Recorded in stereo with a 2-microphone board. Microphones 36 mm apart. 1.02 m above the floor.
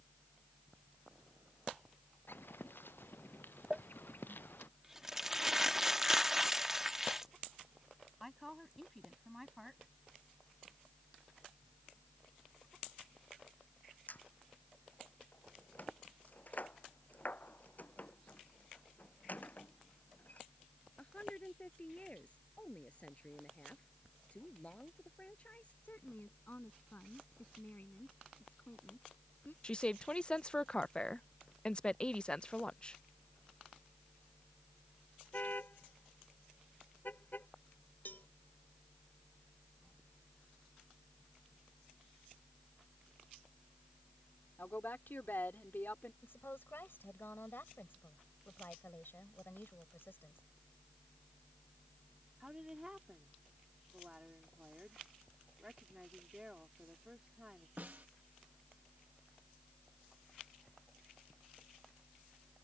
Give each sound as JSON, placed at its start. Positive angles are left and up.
{"t": 2.3, "sound": "footsteps", "side_deg": 80}
{"t": 3.7, "sound": "crumpling", "side_deg": -15}
{"t": 8.2, "sound": "a woman speaking", "side_deg": -5}
{"t": 14.1, "sound": "a squeak", "side_deg": 50}
{"t": 21.0, "sound": "a woman speaking", "side_deg": 35}
{"t": 25.8, "sound": "a woman speaking", "side_deg": 55}
{"t": 29.6, "sound": "a woman speaking", "side_deg": 30}
{"t": 35.3, "sound": "a car horn", "side_deg": 65}
{"t": 38.0, "sound": "a cowbell", "side_deg": 65}
{"t": 44.6, "sound": "a woman speaking", "side_deg": 65}
{"t": 46.2, "sound": "a woman speaking", "side_deg": 85}
{"t": 52.4, "sound": "a woman speaking", "side_deg": -20}
{"t": 57.8, "sound": "a snare drum", "side_deg": -55}